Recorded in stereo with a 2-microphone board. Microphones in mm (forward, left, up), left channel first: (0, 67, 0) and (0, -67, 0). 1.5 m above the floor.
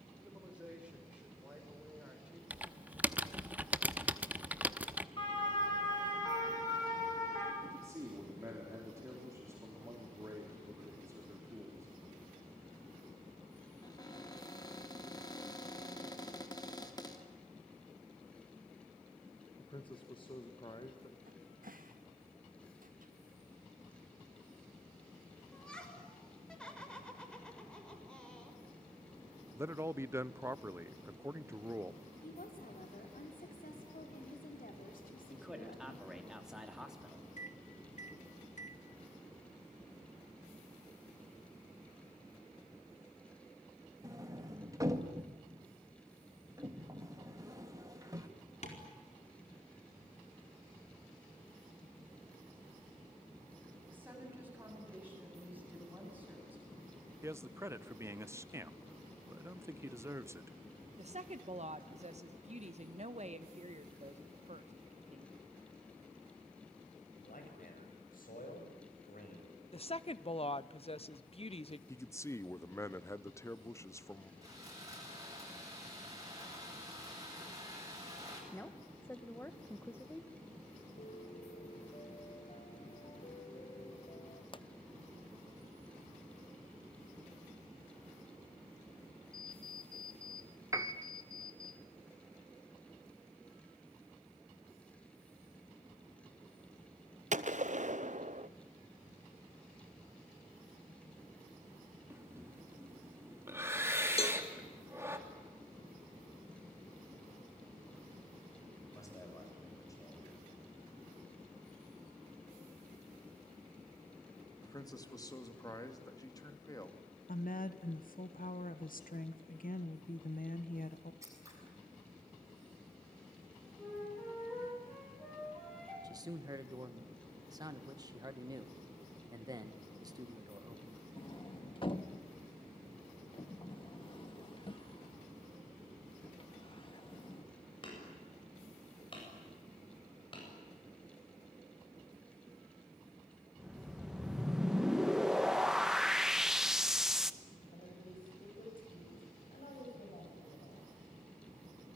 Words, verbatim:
The princess was so surprised that let it all be done properly, according to rule. He was, however, unsuccessful in his endeavors to see. He couldn't operate outside a hospital. He has the credit for being a scamp, but I don't think he deserves it. The second Ballade possesses beauties in no way inferior to those of the first. Like man, soil, green. The second Ballade possesses beauties in... He could see where the men had had the tear bushes from... No? Said the dwarf conclusively. The princess was so surprised that she turned pale. Ahmed, in the full power of his strength, again would be the man he had hoped. She soon heard a door move, the sound of which she hardly knew, and then the studio door opened.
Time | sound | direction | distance
0.2 | a man speaking | 10° right (ahead or behind) | 5.5 m
2.5 | typing on a keyboard | 10° right (ahead or behind) | 1.0 m
5.2 | a siren | 35° left (ahead or behind) | 7.5 m
7.6 | a man speaking | 20° right (ahead or behind) | 4 m
13.8 | a cupboard door | 30° left (ahead or behind) | 2.5 m
19.6 | a man speaking | 35° left (ahead or behind) | 1.4 m
21.3 | a cupboard door | 75° right (ahead or behind) | 1.6 m
25.5 | laughter | 5° left (ahead or behind) | 6 m
29.6 | a man speaking | 20° right (ahead or behind) | 0.7 m
32.2 | a woman speaking | 80° left | 4 m
35.3 | a man speaking | 5° right (ahead or behind) | 3.5 m
37.4 | a microwave | 55° left (ahead or behind) | 1.4 m
44.0 | a sliding door | 25° right (ahead or behind) | 2.0 m
48.6 | tapping | 55° left (ahead or behind) | 4.5 m
53.9 | a woman speaking | 15° right (ahead or behind) | 9.5 m
57.2 | a man speaking | 20° right (ahead or behind) | 0.8 m
61.0 | a woman speaking | 50° right (ahead or behind) | 1.0 m
67.2 | a man speaking | 85° left | 7 m
69.7 | a woman speaking | 45° left (ahead or behind) | 0.7 m
71.9 | a man speaking | 20° left (ahead or behind) | 0.8 m
74.4 | sawing | 25° right (ahead or behind) | 9 m
78.5 | a woman speaking | 15° left (ahead or behind) | 1.1 m
81.0 | a piano | 55° left (ahead or behind) | 1.6 m
84.5 | a pop | 35° left (ahead or behind) | 0.5 m
89.3 | an alarm clock | 35° left (ahead or behind) | 1.8 m
90.7 | a piano | 20° right (ahead or behind) | 1.2 m
97.3 | a gunshot | 60° right (ahead or behind) | 0.8 m
102.1 | breathing | 15° right (ahead or behind) | 2.5 m
104.2 | a cowbell | 45° left (ahead or behind) | 1.0 m
108.9 | a man speaking | 25° left (ahead or behind) | 7.5 m
114.6 | a man speaking | 25° left (ahead or behind) | 2.5 m
117.3 | a woman speaking | 80° left | 1.1 m
121.2 | scissors | 20° right (ahead or behind) | 7 m
123.8 | a flute | centre (ahead or behind) | 8 m
126.0 | a man speaking | 25° right (ahead or behind) | 1.5 m
131.2 | a sliding door | 35° left (ahead or behind) | 1.1 m
137.8 | hammering | 35° left (ahead or behind) | 7.5 m
143.6 | a whoosh | 5° right (ahead or behind) | 1.0 m
147.7 | a woman speaking | 75° left (ahead or behind) | 9 m